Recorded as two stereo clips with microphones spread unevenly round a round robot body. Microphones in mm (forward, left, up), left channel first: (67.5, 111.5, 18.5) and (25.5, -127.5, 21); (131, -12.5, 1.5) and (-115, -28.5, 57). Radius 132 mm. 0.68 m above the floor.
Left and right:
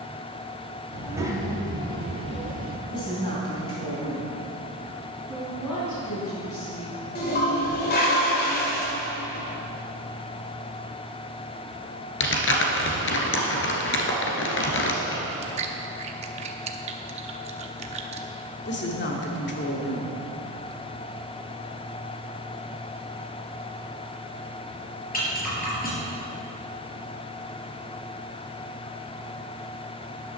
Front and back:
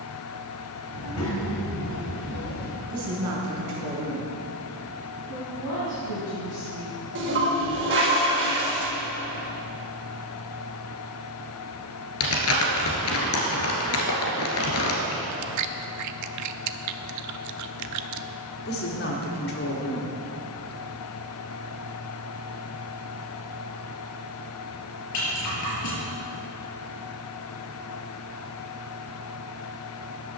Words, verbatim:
This is not control. But what could you see? This is not the control room.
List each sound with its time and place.
0.9 s a child speaking: 20° right, 3 m; by 2.8 s 50° right, 1.5 m
2.9 s a woman speaking: 150° left, 4 m
5.3 s a woman speaking: 15° left, 5 m
7.2 s a toilet flushing: 135° left, 1.8 m
12.2 s crumpling: 45° left, 1.8 m
15.3 s chewing: 165° right, 0.6 m
18.6 s a woman speaking: 40° left, 1.9 m
25.1 s a rattle: 25° left, 4.5 m